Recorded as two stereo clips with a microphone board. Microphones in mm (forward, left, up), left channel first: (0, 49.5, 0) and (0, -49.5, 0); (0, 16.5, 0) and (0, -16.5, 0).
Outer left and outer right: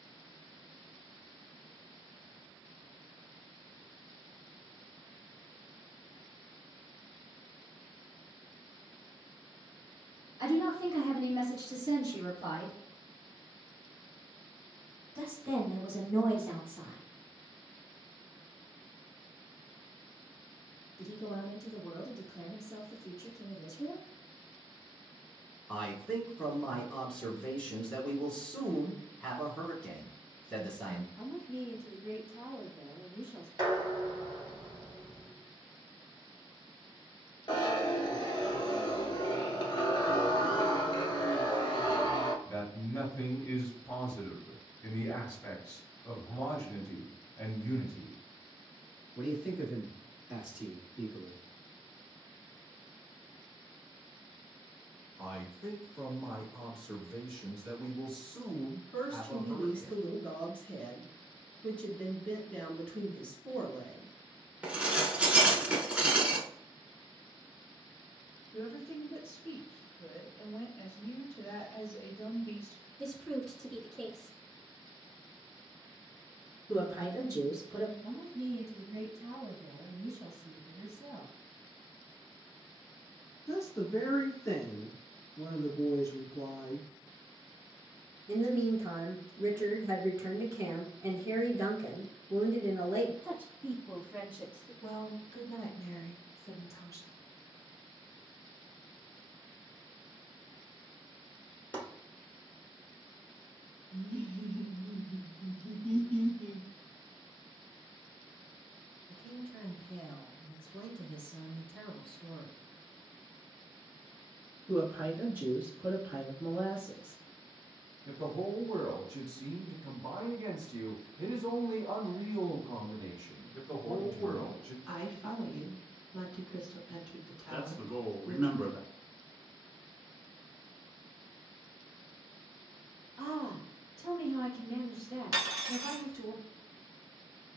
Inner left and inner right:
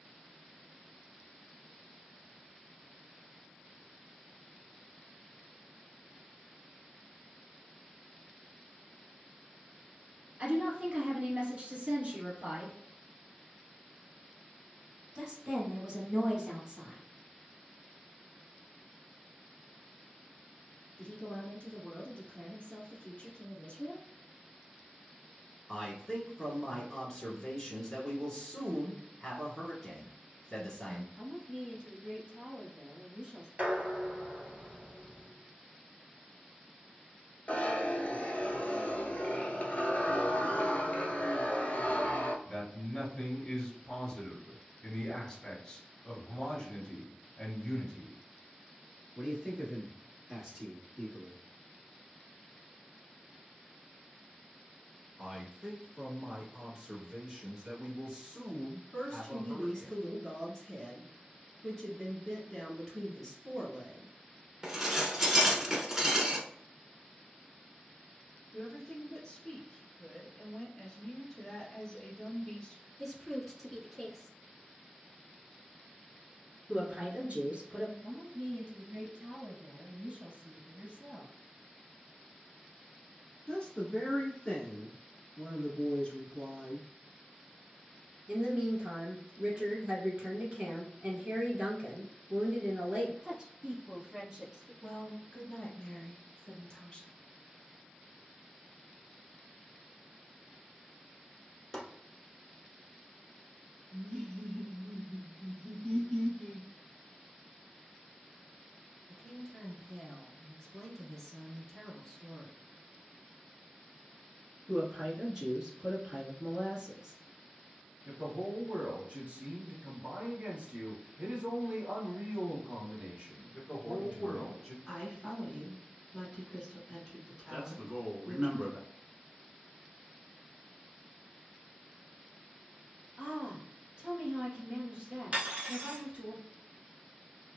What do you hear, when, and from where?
10.4 s a woman speaking: 45° right (ahead or behind), 1.7 m
15.2 s a woman speaking: 20° right (ahead or behind), 1.7 m
21.0 s a woman speaking: 30° left (ahead or behind), 1.4 m
25.7 s a man speaking: 10° left (ahead or behind), 1.4 m
31.2 s a woman speaking: 25° right (ahead or behind), 1.7 m
33.6 s dishes clattering: 45° right (ahead or behind), 1.5 m
37.5 s a zipper: 50° left (ahead or behind), 0.6 m
42.5 s a man speaking: 10° left (ahead or behind), 1.8 m
49.1 s a man speaking: 10° right (ahead or behind), 1.3 m
55.2 s a man speaking: centre (ahead or behind), 1.9 m
58.9 s a woman speaking: 15° left (ahead or behind), 1.5 m
64.6 s dishes clattering: 15° right (ahead or behind), 0.8 m
68.5 s a woman speaking: 25° left (ahead or behind), 1.1 m
73.0 s a woman speaking: 5° left (ahead or behind), 1.1 m
76.7 s a woman speaking: 30° right (ahead or behind), 1.8 m
78.0 s a woman speaking: 30° right (ahead or behind), 2.0 m
83.5 s a woman speaking: 30° left (ahead or behind), 1.5 m
88.3 s a woman speaking: 35° right (ahead or behind), 1.5 m
93.2 s a woman speaking: 20° right (ahead or behind), 1.1 m
94.8 s a woman speaking: 30° left (ahead or behind), 1.2 m
101.7 s chopping: 15° left (ahead or behind), 1.3 m
103.9 s laughter: 15° left (ahead or behind), 1.1 m
109.1 s a woman speaking: 10° left (ahead or behind), 1.2 m
114.7 s a woman speaking: 15° right (ahead or behind), 1.1 m
118.0 s a man speaking: 50° right (ahead or behind), 1.5 m
123.5 s a man speaking: 5° left (ahead or behind), 1.7 m
124.9 s a woman speaking: 5° right (ahead or behind), 1.7 m
127.5 s a man speaking: 20° right (ahead or behind), 1.1 m
133.2 s a woman speaking: 35° right (ahead or behind), 1.5 m
135.3 s cutlery clinking: 40° right (ahead or behind), 1.1 m